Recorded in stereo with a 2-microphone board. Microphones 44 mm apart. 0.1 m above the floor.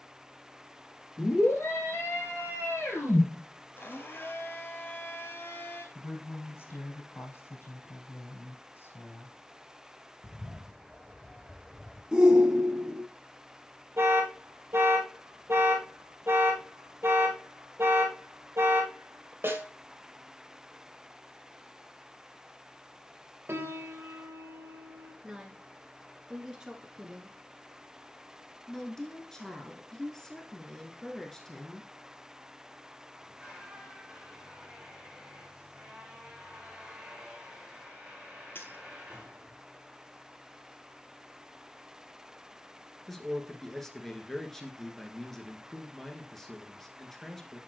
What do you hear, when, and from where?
1.2 s a scream: 70° left (ahead or behind), 4 m; by 3.3 s 65° left (ahead or behind), 3.5 m
3.8 s a blender: 55° left (ahead or behind), 1.2 m
6.0 s a woman speaking: 60° left (ahead or behind), 4.5 m
10.2 s a bird: 15° left (ahead or behind), 1.5 m
12.1 s a shout: 20° right (ahead or behind), 1.2 m
14.0 s an alarm: 70° right (ahead or behind), 2.0 m
19.4 s a snare drum: 55° right (ahead or behind), 2 m
23.5 s a piano: 60° right (ahead or behind), 1.3 m
25.2 s a woman speaking: 15° right (ahead or behind), 1.1 m
28.7 s a woman speaking: 10° left (ahead or behind), 1.2 m
33.2 s a squeak: 15° right (ahead or behind), 3 m
38.5 s a dropped coin: 55° left (ahead or behind), 1.3 m
43.1 s a man speaking: 5° left (ahead or behind), 1.5 m